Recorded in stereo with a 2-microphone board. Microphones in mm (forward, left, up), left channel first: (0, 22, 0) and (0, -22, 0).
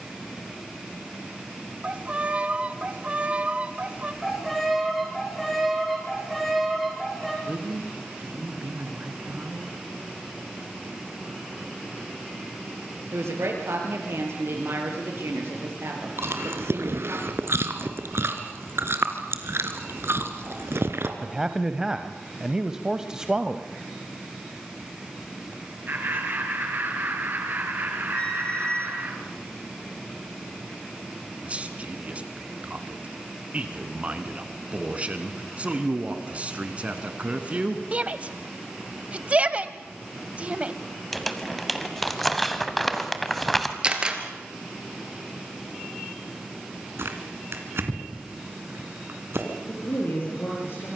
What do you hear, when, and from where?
1.8 s a violin: 30° right (ahead or behind), 1.3 m
4.2 s a violin: centre (ahead or behind), 4 m
7.5 s a man speaking: 50° right (ahead or behind), 3.5 m
13.1 s a woman speaking: 75° right (ahead or behind), 6 m
16.2 s chewing: 65° right (ahead or behind), 2 m
21.2 s a man speaking: 15° right (ahead or behind), 1.0 m
25.9 s laughter: 50° right (ahead or behind), 4.5 m
28.1 s a squeak: 25° left (ahead or behind), 2 m
31.4 s a man speaking: 30° right (ahead or behind), 2 m
37.9 s a shout: 30° right (ahead or behind), 1.1 m
41.1 s crumpling: 5° left (ahead or behind), 1.7 m
43.8 s a camera shutter: 20° right (ahead or behind), 2.5 m
47.0 s tearing paper: 65° right (ahead or behind), 3 m
49.7 s a woman speaking: 55° left (ahead or behind), 6 m